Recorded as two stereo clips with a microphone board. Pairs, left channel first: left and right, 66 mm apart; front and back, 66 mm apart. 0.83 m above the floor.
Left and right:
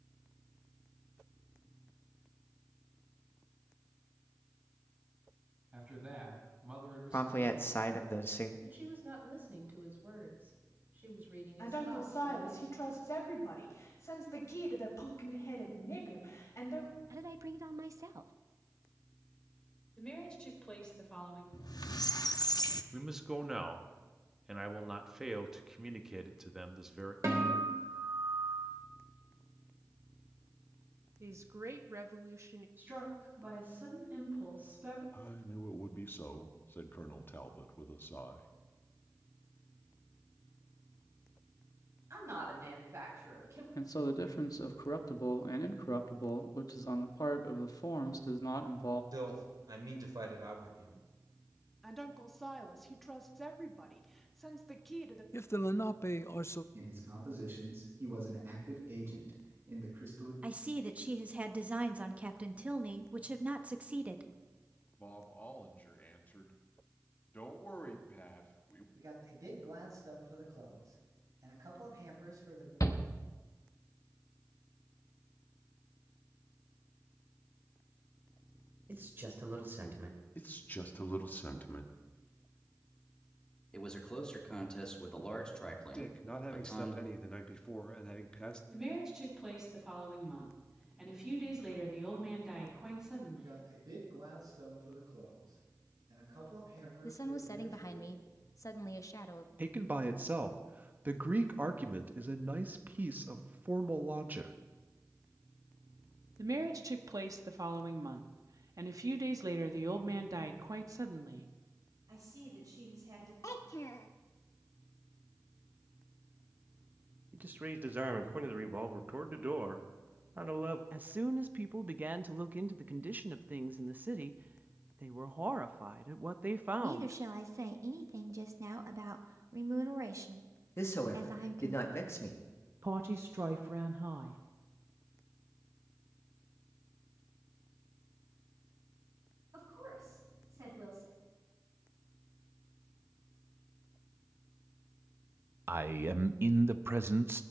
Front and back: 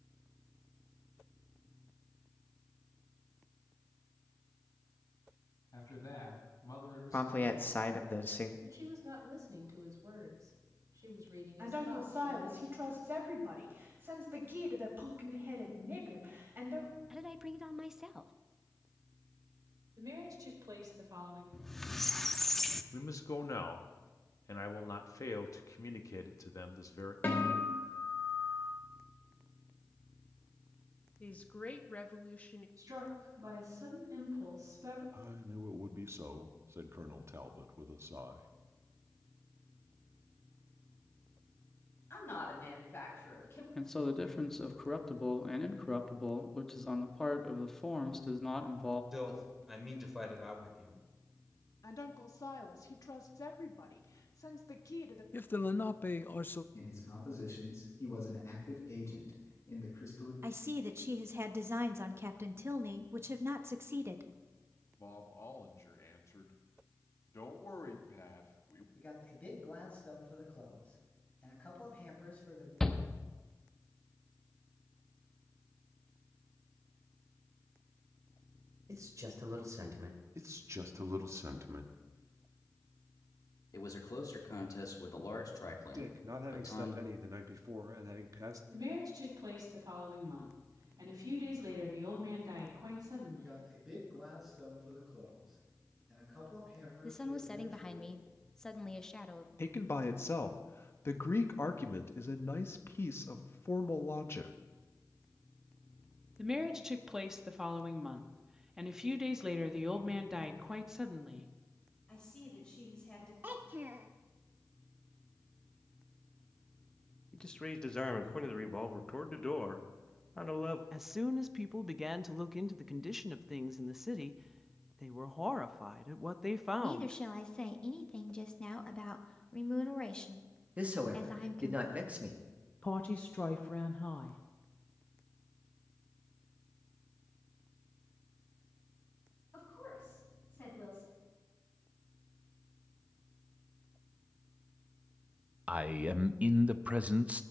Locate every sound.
5.7 s a man speaking: 20° right, 6 m
7.1 s a man speaking: 50° left, 1.1 m
8.6 s a woman speaking: 150° right, 4.5 m
11.6 s a woman speaking: 130° left, 5.5 m
17.1 s a woman speaking: 100° right, 0.8 m
20.0 s a woman speaking: 165° left, 4 m
21.5 s a squeak: 85° left, 0.6 m
22.9 s a man speaking: 10° right, 1.2 m
27.2 s a guitar: 55° right, 3.5 m
31.2 s a woman speaking: 60° right, 1.2 m
32.8 s a woman speaking: 150° right, 7 m
35.1 s a man speaking: 140° left, 1.2 m
42.1 s a woman speaking: 50° right, 6 m
43.8 s a man speaking: 85° left, 1.3 m
49.1 s a man speaking: 90° right, 3 m
51.8 s a woman speaking: straight ahead, 1.7 m
55.3 s a man speaking: 50° left, 0.5 m
56.7 s a man speaking: 40° right, 8.5 m
60.4 s a woman speaking: 150° right, 1.0 m
65.0 s a man speaking: 30° left, 1.8 m
69.0 s a man speaking: 65° right, 4.5 m
72.8 s a shout: 85° left, 1.1 m
78.9 s a man speaking: 145° right, 2.5 m
80.3 s a man speaking: 150° left, 1.4 m
83.7 s a man speaking: 15° left, 2.5 m
85.9 s a man speaking: 165° left, 1.1 m
88.7 s a woman speaking: 175° right, 7 m
93.3 s a man speaking: 90° right, 8.5 m
97.0 s a woman speaking: 80° left, 1.1 m
99.6 s a man speaking: 35° right, 1.1 m
106.4 s a woman speaking: 100° right, 1.2 m
112.1 s a woman speaking: 75° right, 4.5 m
113.4 s a child speaking: 125° left, 0.6 m
117.3 s a man speaking: 65° right, 1.1 m
120.9 s a woman speaking: 100° right, 0.6 m
126.8 s a woman speaking: 75° right, 1.2 m
130.8 s a man speaking: 120° left, 1.5 m
132.8 s a woman speaking: 60° right, 0.7 m
139.5 s a woman speaking: 55° right, 7 m
145.7 s a man speaking: 120° right, 0.6 m